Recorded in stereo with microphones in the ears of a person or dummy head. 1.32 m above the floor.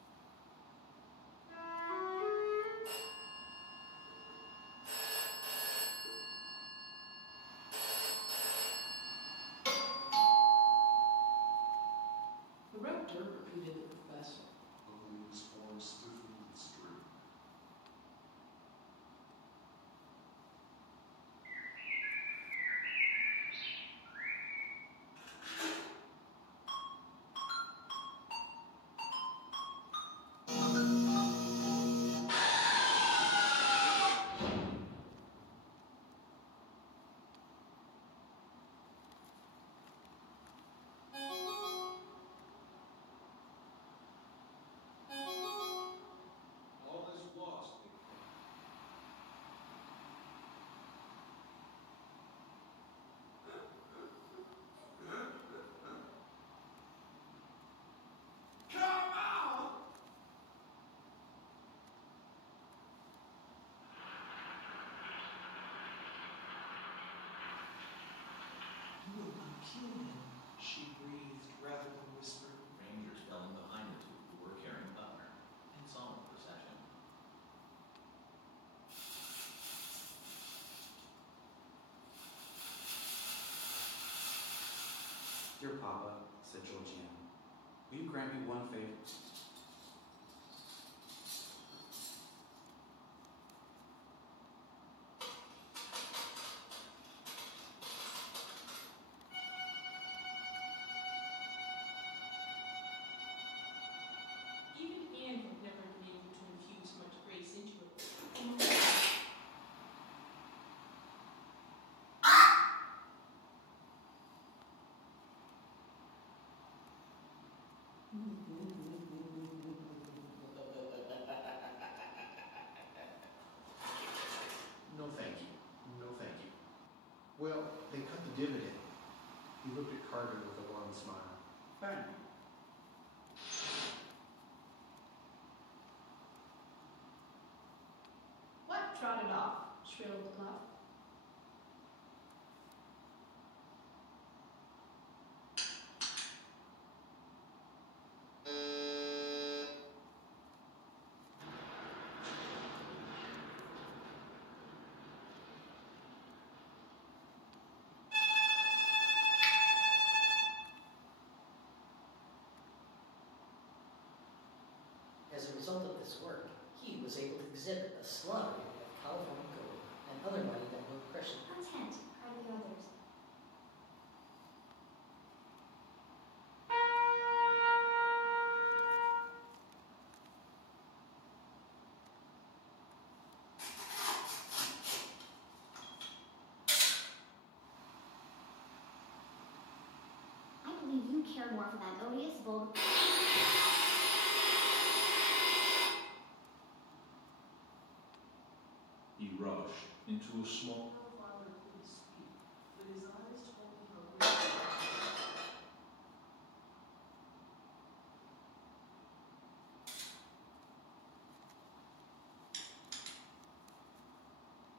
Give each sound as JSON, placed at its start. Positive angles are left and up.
{"t": 1.5, "sound": "a flute", "side_deg": -5, "distance_m": 0.9}
{"t": 2.9, "sound": "a phone ringing", "side_deg": -30, "distance_m": 0.6}
{"t": 9.7, "sound": "a doorbell", "side_deg": 10, "distance_m": 0.7}
{"t": 12.7, "sound": "a woman speaking", "side_deg": -55, "distance_m": 1.1}
{"t": 14.8, "sound": "a man speaking", "side_deg": -15, "distance_m": 0.8}
{"t": 21.4, "sound": "a bird", "side_deg": -65, "distance_m": 0.5}
{"t": 25.1, "sound": "cutlery clinking", "side_deg": 65, "distance_m": 1.3}
{"t": 26.7, "sound": "a ringtone", "side_deg": 45, "distance_m": 1.0}
{"t": 30.5, "sound": "a piano", "side_deg": 65, "distance_m": 0.9}
{"t": 32.3, "sound": "a scream", "side_deg": 75, "distance_m": 0.8}
{"t": 34.2, "sound": "a whoosh", "side_deg": 40, "distance_m": 1.1}
{"t": 41.1, "sound": "a ringtone", "side_deg": 0, "distance_m": 0.5}
{"t": 46.8, "sound": "a man speaking", "side_deg": 80, "distance_m": 1.2}
{"t": 53.4, "sound": "laughter", "side_deg": 80, "distance_m": 0.7}
{"t": 58.7, "sound": "a shout", "side_deg": 65, "distance_m": 1.2}
{"t": 63.8, "sound": "boiling", "side_deg": 50, "distance_m": 1.4}
{"t": 69.0, "sound": "a woman speaking", "side_deg": 75, "distance_m": 1.1}
{"t": 72.7, "sound": "a man speaking", "side_deg": 60, "distance_m": 1.2}
{"t": 78.9, "sound": "crumpling", "side_deg": 50, "distance_m": 1.3}
{"t": 85.6, "sound": "a man speaking", "side_deg": 15, "distance_m": 0.5}
{"t": 89.0, "sound": "cutlery clinking", "side_deg": 25, "distance_m": 1.7}
{"t": 95.2, "sound": "a dropped coin", "side_deg": 15, "distance_m": 1.4}
{"t": 99.3, "sound": "a violin", "side_deg": 75, "distance_m": 0.7}
{"t": 104.7, "sound": "a woman speaking", "side_deg": 80, "distance_m": 1.1}
{"t": 108.0, "sound": "a pop", "side_deg": 25, "distance_m": 1.7}
{"t": 112.2, "sound": "an alarm", "side_deg": 40, "distance_m": 1.7}
{"t": 118.1, "sound": "laughter", "side_deg": -5, "distance_m": 0.7}
{"t": 123.4, "sound": "a drawer", "side_deg": -15, "distance_m": 1.4}
{"t": 124.8, "sound": "a man speaking", "side_deg": -15, "distance_m": 0.7}
{"t": 131.8, "sound": "a man speaking", "side_deg": -20, "distance_m": 0.7}
{"t": 133.4, "sound": "dripping", "side_deg": 75, "distance_m": 0.6}
{"t": 138.7, "sound": "a woman speaking", "side_deg": -70, "distance_m": 0.9}
{"t": 145.6, "sound": "crushing", "side_deg": 40, "distance_m": 0.8}
{"t": 148.4, "sound": "a buzzer", "side_deg": 15, "distance_m": 1.6}
{"t": 151.4, "sound": "an explosion", "side_deg": -70, "distance_m": 0.5}
{"t": 158.1, "sound": "a violin", "side_deg": -45, "distance_m": 0.6}
{"t": 159.4, "sound": "a finger snap", "side_deg": 50, "distance_m": 0.6}
{"t": 165.3, "sound": "a man speaking", "side_deg": -20, "distance_m": 0.7}
{"t": 171.5, "sound": "a woman speaking", "side_deg": -20, "distance_m": 1.0}
{"t": 176.7, "sound": "a trumpet", "side_deg": -40, "distance_m": 0.6}
{"t": 183.6, "sound": "tearing paper", "side_deg": 80, "distance_m": 0.5}
{"t": 186.7, "sound": "a camera shutter", "side_deg": 30, "distance_m": 1.6}
{"t": 190.6, "sound": "a woman speaking", "side_deg": -5, "distance_m": 0.6}
{"t": 192.8, "sound": "a blender", "side_deg": 10, "distance_m": 1.3}
{"t": 199.2, "sound": "a man speaking", "side_deg": 15, "distance_m": 0.5}
{"t": 200.9, "sound": "a woman speaking", "side_deg": 65, "distance_m": 1.4}
{"t": 204.2, "sound": "breaking glass", "side_deg": -50, "distance_m": 1.1}
{"t": 209.9, "sound": "a camera shutter", "side_deg": -45, "distance_m": 1.1}
{"t": 212.5, "sound": "crushing", "side_deg": -50, "distance_m": 0.7}